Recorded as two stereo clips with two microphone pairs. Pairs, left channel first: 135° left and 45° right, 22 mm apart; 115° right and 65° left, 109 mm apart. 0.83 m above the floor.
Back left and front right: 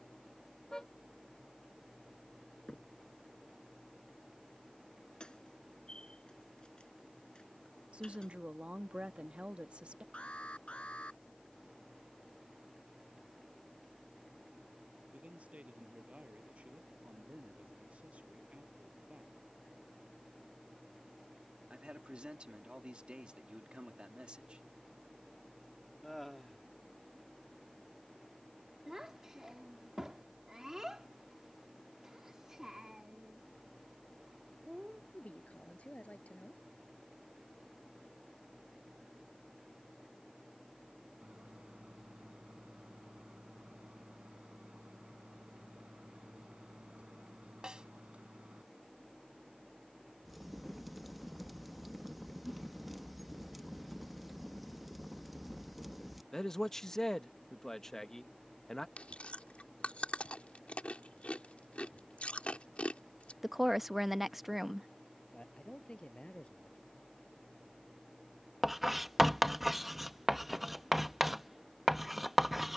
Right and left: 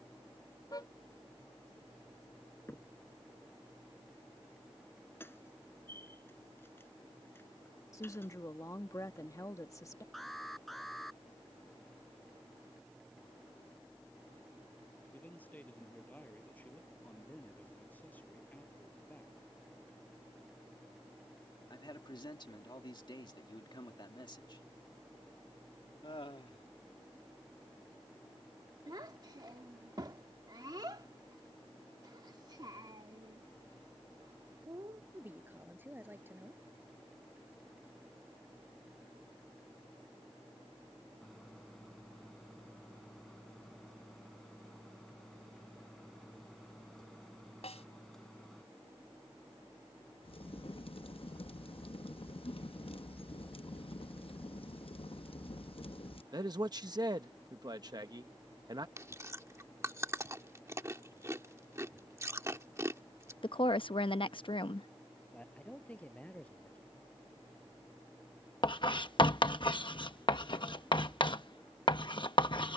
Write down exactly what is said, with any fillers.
Susan drew a long breath and held it suspended. It then stated in her diary that she left upon Bernard as an accessory after the fact. I've had a presentiment all these days that you would come with that message. Uh... Who do you call into? I'd like to know. That is what she said, replied Shaggy, and I... The chorus were in the next room. But I don't think it matters.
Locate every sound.
0.7 s a car horn: 165° right
2.7 s a crack: straight behind
7.9 s a woman speaking: 55° right
10.1 s an alarm: 160° left
15.1 s a man speaking: 40° right
21.7 s a man speaking: 75° right
26.0 s laughter: 145° right
28.9 s a child speaking: 20° left
35.1 s a woman speaking: 140° left
41.2 s a microwave: 25° right
47.6 s a snare drum: 100° right
50.2 s a crack: 135° right
56.3 s a man speaking: 80° left
59.0 s chewing: 130° left
63.4 s a woman speaking: 130° right
65.3 s a man speaking: 170° left
68.6 s writing: 130° right